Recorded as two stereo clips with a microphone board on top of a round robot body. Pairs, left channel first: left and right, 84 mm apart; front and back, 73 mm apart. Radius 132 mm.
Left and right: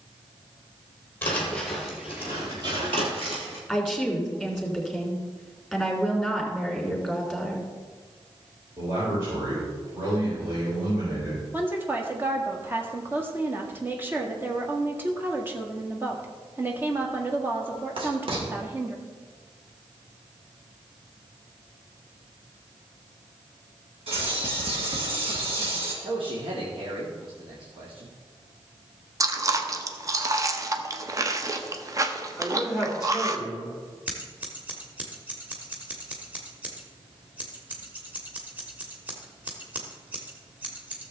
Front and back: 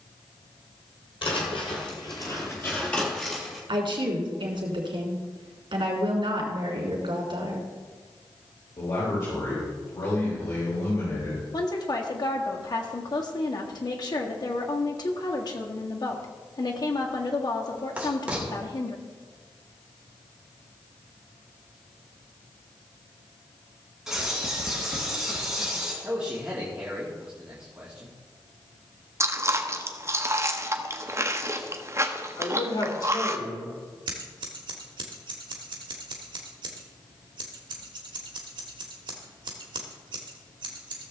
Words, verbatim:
"I choose," answered the king, "and I will not marry your goddaughter." The laboratory, brilliantly illuminated. Once or twice a guard boat passed them closely enough to make sure that there were only two colored children in the boat, and they came up under the walls of Fort Sumter without a hindrance. "How is she heading, Harry?" was the next question. I would have told you.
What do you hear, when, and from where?
1.2 s footsteps: 25° left, 1.0 m; by 3.6 s 90° right, 1.1 m
3.7 s a woman speaking: 175° right, 3 m
8.8 s a man speaking: 35° right, 4.5 m
11.5 s a woman speaking: 25° right, 1.8 m
18.0 s writing: 105° right, 2.5 m
24.1 s a bird: 95° right, 2.5 m
26.0 s a man speaking: 105° right, 1.9 m
29.2 s chewing: 135° right, 1.0 m
32.4 s a man speaking: 10° right, 3.5 m
34.1 s scissors: 165° right, 0.9 m